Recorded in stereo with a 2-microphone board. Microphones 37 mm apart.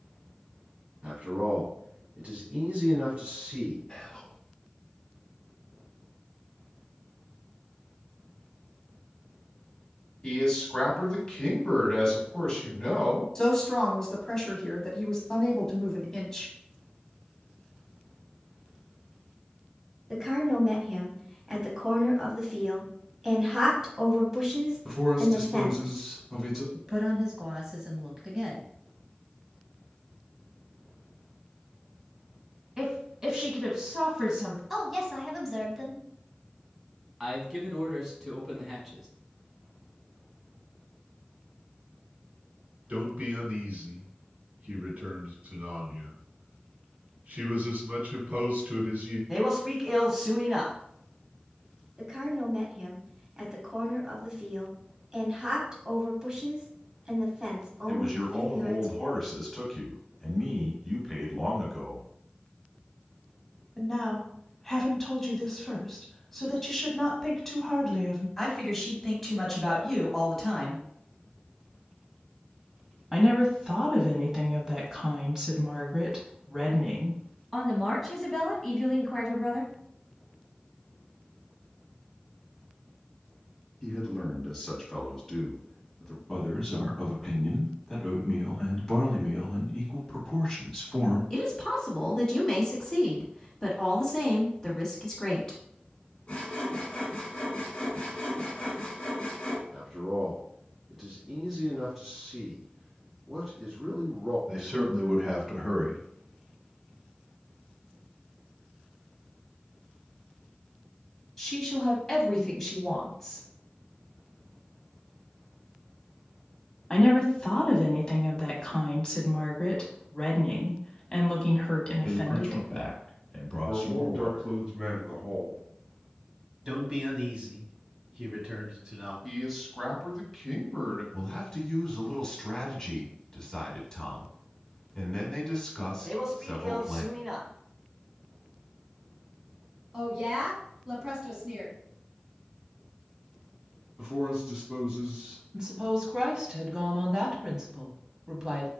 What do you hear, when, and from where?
1.0 s a man speaking: 40° right (ahead or behind), 1.6 m
3.9 s whispering: 30° left (ahead or behind), 1.1 m
10.2 s a man speaking: 30° left (ahead or behind), 1.6 m
13.3 s a woman speaking: 20° left (ahead or behind), 1.2 m
20.1 s a woman speaking: 15° right (ahead or behind), 1.1 m
24.9 s a man speaking: centre (ahead or behind), 1.0 m
26.7 s a woman speaking: 20° right (ahead or behind), 1.2 m
32.8 s a woman speaking: 25° right (ahead or behind), 1.4 m
34.7 s a woman speaking: centre (ahead or behind), 1.1 m
37.2 s a man speaking: 5° right (ahead or behind), 1.3 m
42.9 s a man speaking: 40° right (ahead or behind), 2 m
49.3 s a man speaking: 10° right (ahead or behind), 1.2 m
52.0 s a woman speaking: 25° right (ahead or behind), 1.0 m
57.9 s a man speaking: 5° left (ahead or behind), 1.3 m
63.8 s a woman speaking: 5° left (ahead or behind), 1.1 m
68.4 s a man speaking: 5° left (ahead or behind), 1.4 m
73.1 s a woman speaking: 15° right (ahead or behind), 1.3 m
77.5 s a woman speaking: 5° left (ahead or behind), 1.3 m
83.8 s a man speaking: 15° left (ahead or behind), 1.3 m
86.3 s a man speaking: 5° left (ahead or behind), 1.5 m
91.3 s a woman speaking: 20° left (ahead or behind), 1.3 m
96.3 s sawing: 35° left (ahead or behind), 1.4 m
99.7 s a man speaking: 5° left (ahead or behind), 1.6 m
104.5 s a man speaking: 15° right (ahead or behind), 1.0 m
111.4 s a woman speaking: 10° left (ahead or behind), 1.1 m
116.9 s a woman speaking: 20° left (ahead or behind), 1.0 m
122.0 s a man speaking: 20° left (ahead or behind), 1.5 m
123.7 s a man speaking: 10° right (ahead or behind), 1.3 m
126.7 s a man speaking: 25° right (ahead or behind), 1.4 m
129.2 s a man speaking: 5° left (ahead or behind), 1.0 m
131.1 s a man speaking: 20° left (ahead or behind), 1.4 m
136.0 s a man speaking: 15° right (ahead or behind), 1.0 m
139.9 s a woman speaking: 10° right (ahead or behind), 1.8 m
144.0 s a man speaking: 5° right (ahead or behind), 1.9 m
145.5 s a woman speaking: 20° right (ahead or behind), 1.0 m